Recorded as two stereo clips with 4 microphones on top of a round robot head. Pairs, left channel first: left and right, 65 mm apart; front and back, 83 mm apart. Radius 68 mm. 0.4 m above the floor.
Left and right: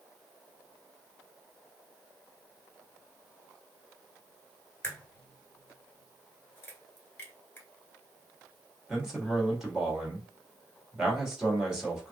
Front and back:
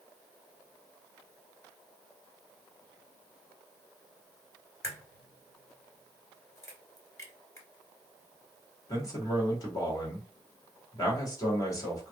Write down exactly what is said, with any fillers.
Then said Merlin to Balin, Thou hast done thyself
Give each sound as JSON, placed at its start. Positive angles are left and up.
{"t": 4.8, "sound": "a crack", "azimuth_deg": 45, "distance_m": 2.0}
{"t": 8.9, "sound": "a man speaking", "azimuth_deg": -10, "distance_m": 1.8}